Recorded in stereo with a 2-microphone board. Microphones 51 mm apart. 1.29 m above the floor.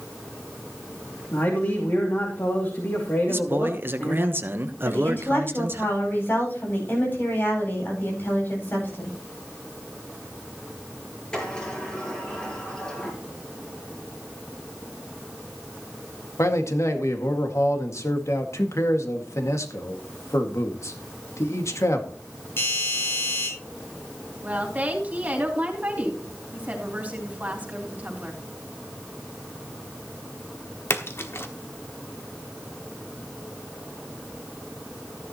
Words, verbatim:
I believe we are not fellows to be afraid of. This boy is a grandson of Lord Intellectual power results from the immateriality of the intelligent substance. Finally, tonight we have overhauled and served out two pairs of Finesco fur boots to each travel. Well, thank ye. I don't mind if I do, he said, reversing the flask over the tumbler.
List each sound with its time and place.
1.3 s a man speaking: 50° left (ahead or behind), 2.5 m
3.3 s a man speaking: 45° right (ahead or behind), 1.1 m
4.8 s a woman speaking: 40° left (ahead or behind), 9.5 m
11.3 s a sliding door: 15° left (ahead or behind), 6.5 m
16.4 s a man speaking: 70° left (ahead or behind), 2.0 m
22.6 s a doorbell: 50° left (ahead or behind), 5.5 m
24.4 s a woman speaking: 30° right (ahead or behind), 3.5 m
30.9 s a splash: 55° left (ahead or behind), 1.2 m